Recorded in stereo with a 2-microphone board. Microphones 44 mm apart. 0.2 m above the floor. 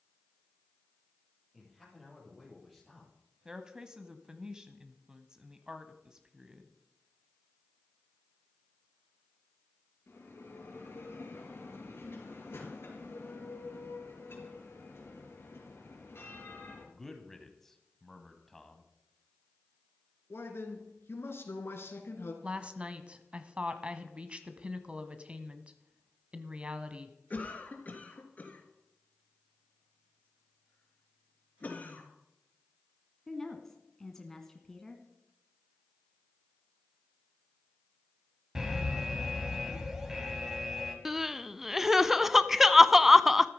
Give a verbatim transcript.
There are traces of Phoenician influence in the art of this period. Why then, you must know my second husband. Last night, I thought I had reached the pinnacle of attainment. In reality... Who knows? Answered Master Peter.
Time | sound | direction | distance
1.5 | a man speaking | 5° right (ahead or behind) | 7 m
3.5 | a woman speaking | 15° right (ahead or behind) | 1.1 m
10.1 | a bell | 65° left (ahead or behind) | 4 m
16.9 | a man speaking | 10° left (ahead or behind) | 1.6 m
20.3 | a man speaking | 65° left (ahead or behind) | 3 m
22.4 | a woman speaking | 25° right (ahead or behind) | 1.3 m
27.3 | a cough | 40° left (ahead or behind) | 3 m
33.3 | a woman speaking | 10° left (ahead or behind) | 1.6 m
38.5 | an alarm | 10° right (ahead or behind) | 2 m
41.0 | crying | 5° right (ahead or behind) | 0.5 m